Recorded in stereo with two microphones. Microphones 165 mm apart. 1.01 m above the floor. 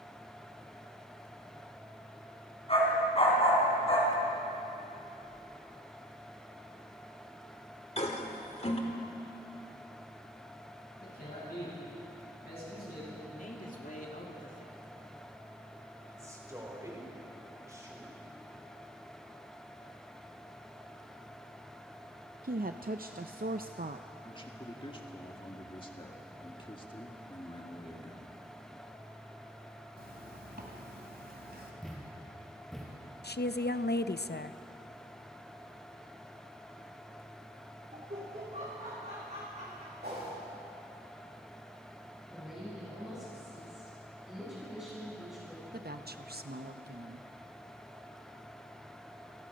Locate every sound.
2.7 s a dog barking: 35° left (ahead or behind), 4 m
5.2 s a whoosh: 15° right (ahead or behind), 7.5 m
8.0 s a toilet flushing: 40° left (ahead or behind), 1.8 m
11.0 s a man speaking: 65° left (ahead or behind), 8.5 m
13.2 s a man speaking: 55° left (ahead or behind), 2.5 m
16.1 s a man speaking: 20° right (ahead or behind), 4 m
22.4 s a woman speaking: 60° right (ahead or behind), 0.5 m
24.2 s a man speaking: 30° left (ahead or behind), 1.8 m
30.0 s a zipper: 70° right (ahead or behind), 2.5 m
31.8 s a thud: centre (ahead or behind), 4 m
33.2 s a woman speaking: 80° left, 0.5 m
37.9 s laughter: 45° right (ahead or behind), 2.5 m
40.0 s a whoosh: 75° right (ahead or behind), 8.5 m
42.3 s a woman speaking: 5° right (ahead or behind), 9.5 m
45.7 s a woman speaking: 70° right (ahead or behind), 1.0 m